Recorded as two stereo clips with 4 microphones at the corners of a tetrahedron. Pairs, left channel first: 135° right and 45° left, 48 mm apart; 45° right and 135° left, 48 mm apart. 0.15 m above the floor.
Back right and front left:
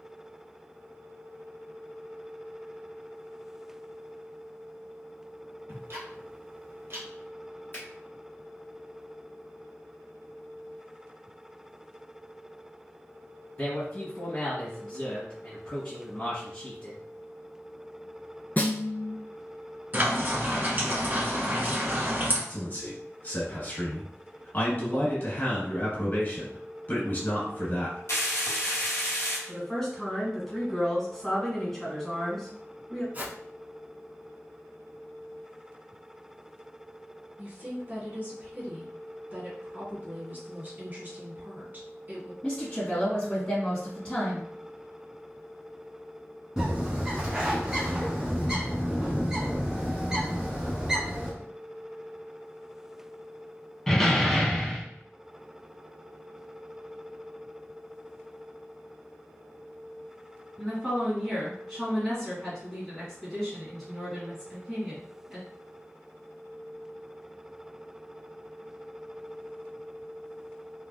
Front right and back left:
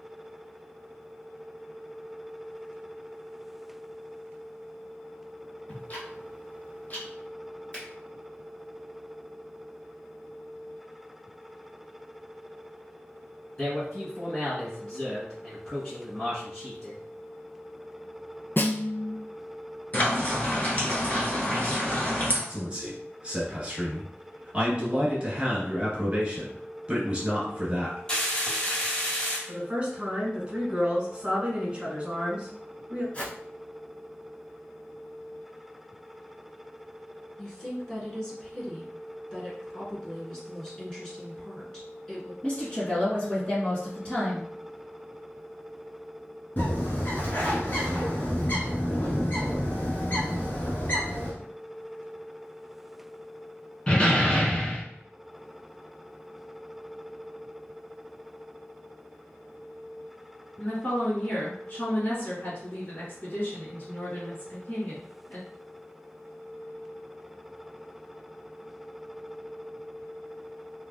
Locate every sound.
5.7 s ticking: 10° left, 1.3 m
7.7 s a finger snap: 105° right, 1.6 m
13.6 s a man speaking: 95° right, 1.2 m
18.6 s a snare drum: 80° right, 0.7 m
19.9 s frying: straight ahead, 1.4 m
22.5 s a man speaking: 165° right, 1.6 m
28.1 s frying: 115° right, 1.5 m
29.5 s a woman speaking: 150° left, 1.2 m
33.1 s a whoosh: 5° left, 1.0 m
37.4 s a woman speaking: 25° left, 1.6 m
42.4 s a woman speaking: 80° right, 1.5 m
46.6 s a bird: 25° right, 1.4 m
53.9 s a door slam: 65° right, 0.8 m
60.6 s a woman speaking: 50° right, 1.4 m